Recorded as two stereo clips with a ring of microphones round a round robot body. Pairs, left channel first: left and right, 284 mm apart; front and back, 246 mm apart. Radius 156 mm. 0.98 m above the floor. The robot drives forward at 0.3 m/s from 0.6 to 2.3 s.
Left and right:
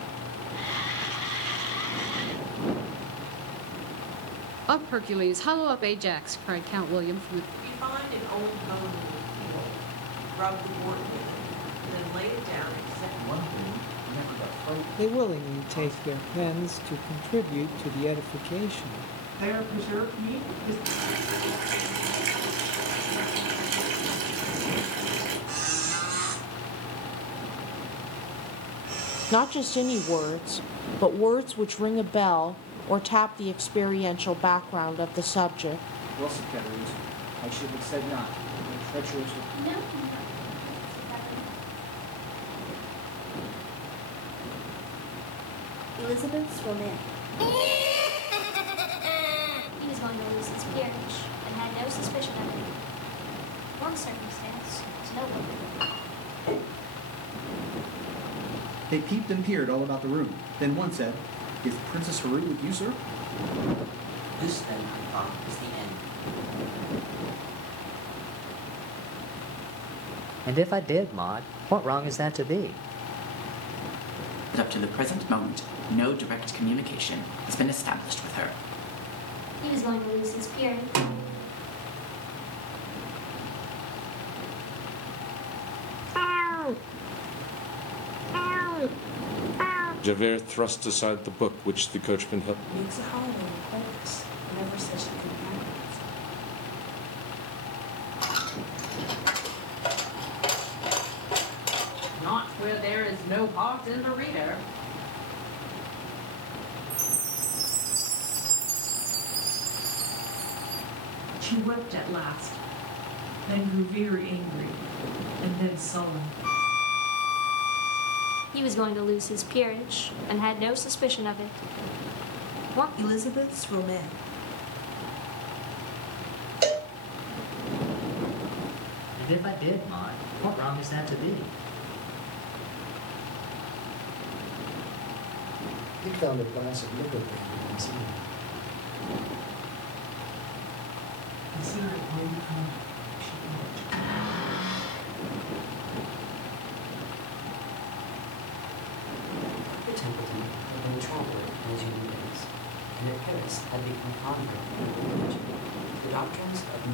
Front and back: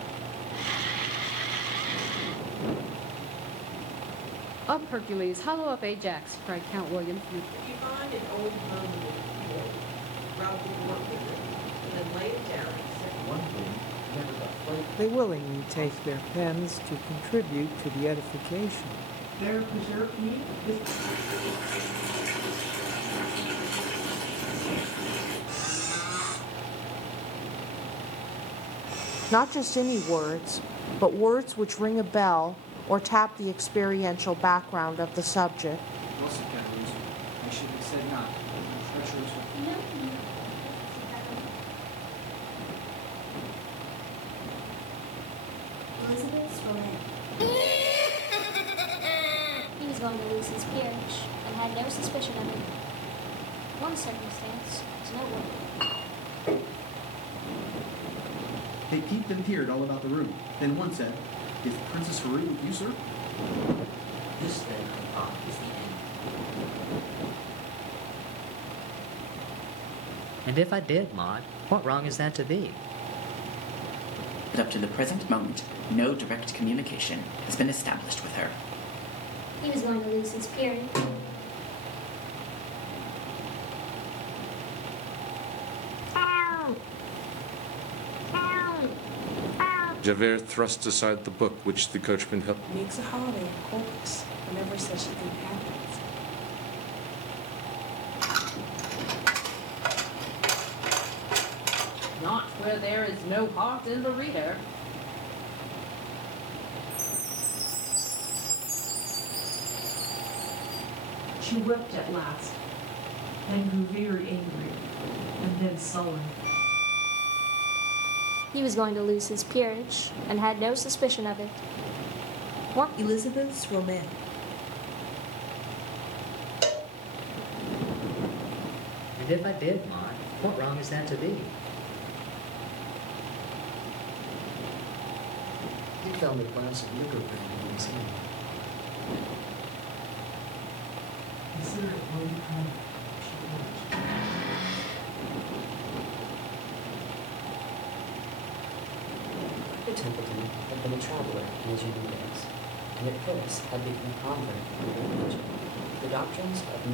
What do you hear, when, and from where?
4.7 s a woman speaking: 100° right, 0.7 m
7.5 s a woman speaking: 120° right, 7 m
13.2 s a man speaking: 85° right, 4 m
15.0 s a man speaking: 65° left, 0.7 m
19.4 s a woman speaking: 110° right, 6 m
20.9 s a running tap: 90° right, 4.5 m
25.5 s a squeak: 100° right, 6.5 m
29.3 s a woman speaking: 60° left, 0.6 m
36.2 s a man speaking: 170° right, 2 m
39.5 s a woman speaking: 115° right, 6 m
46.0 s a woman speaking: 175° right, 2.5 m
47.4 s laughter: 50° left, 0.9 m
49.8 s a woman speaking: 110° left, 2 m
55.5 s a clink: 85° left, 4 m
58.9 s a man speaking: 40° right, 1.4 m
64.4 s a man speaking: 120° right, 7 m
70.5 s a man speaking: 165° right, 0.7 m
74.5 s a man speaking: 55° left, 2 m
79.6 s a woman speaking: 55° left, 5 m
81.0 s a snare drum: 80° right, 2.5 m
86.0 s a cat meowing: straight ahead, 0.5 m
90.0 s a man speaking: 150° left, 0.7 m
92.6 s a woman speaking: 90° left, 2.5 m
98.2 s a dropped coin: 165° left, 2 m
102.2 s a woman speaking: 70° left, 1.9 m
106.9 s a chime: 100° right, 5.5 m
111.4 s a woman speaking: 115° right, 5.5 m
116.4 s a violin: 60° left, 1.4 m
118.5 s a woman speaking: 105° left, 1.1 m
123.0 s a woman speaking: 55° left, 1.7 m
126.6 s a cowbell: 145° right, 2 m
129.2 s a man speaking: 55° left, 4.5 m
136.0 s a man speaking: 155° left, 2.5 m
141.4 s a woman speaking: 125° right, 7 m
143.9 s a cupboard door: 55° left, 4.5 m
149.7 s a man speaking: 110° left, 4 m